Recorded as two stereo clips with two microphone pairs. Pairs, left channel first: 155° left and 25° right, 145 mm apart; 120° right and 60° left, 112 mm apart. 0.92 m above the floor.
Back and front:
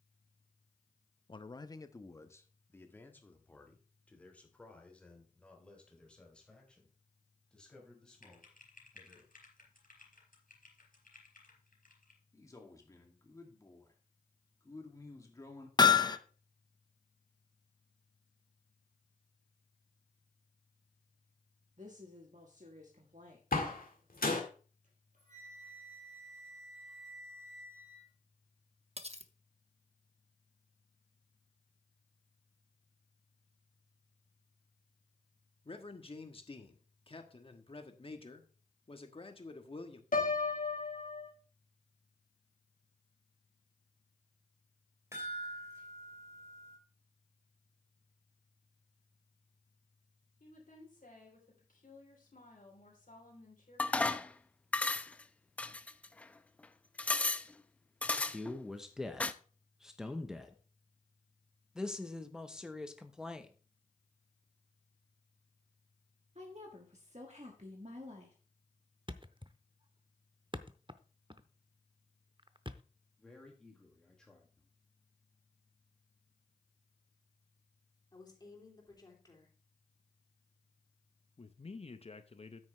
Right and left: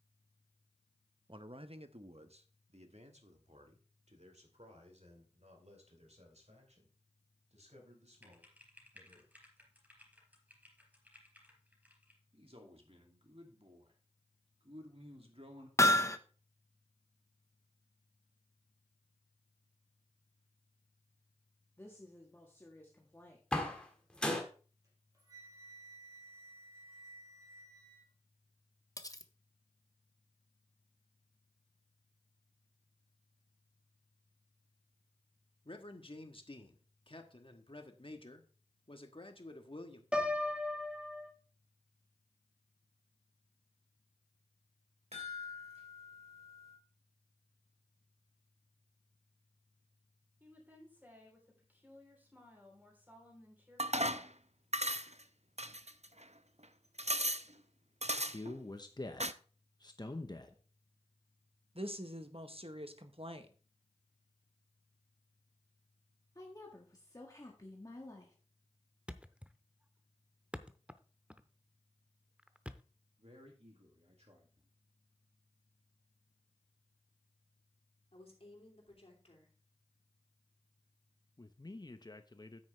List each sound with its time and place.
1.3 s a man speaking: 100° left, 0.6 m; by 9.2 s 70° left, 5 m
8.2 s typing on a keyboard: 140° left, 4 m
12.3 s a man speaking: 90° left, 2 m
15.8 s hammering: 165° right, 0.6 m
21.8 s a woman speaking: 50° right, 1.6 m
23.5 s a door slam: 160° left, 1.9 m
24.8 s a flute: 5° left, 4.5 m
29.0 s cutlery clinking: 65° right, 0.7 m
35.6 s a man speaking: 155° right, 1.3 m
40.1 s a piano: 145° left, 1.5 m
45.1 s a chime: 45° left, 3.5 m
50.4 s a woman speaking: 140° left, 3.5 m
53.8 s dishes clattering: 70° left, 0.5 m
58.3 s a man speaking: 110° right, 0.9 m
61.8 s a woman speaking: 60° left, 1.0 m
66.3 s a woman speaking: 60° right, 1.4 m
69.1 s a thud: 10° right, 0.6 m
73.2 s a man speaking: 70° left, 1.9 m
78.1 s a woman speaking: 145° right, 3 m
81.4 s a man speaking: 165° right, 0.6 m